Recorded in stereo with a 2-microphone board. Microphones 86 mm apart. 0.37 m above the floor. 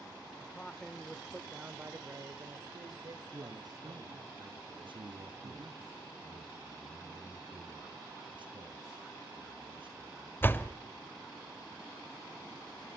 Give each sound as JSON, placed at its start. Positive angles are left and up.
{"t": 0.4, "sound": "a man speaking", "side_deg": 20, "distance_m": 1.2}
{"t": 3.3, "sound": "a man speaking", "side_deg": -45, "distance_m": 4.0}
{"t": 4.9, "sound": "a man speaking", "side_deg": -75, "distance_m": 3.5}
{"t": 10.4, "sound": "a door slam", "side_deg": 25, "distance_m": 0.9}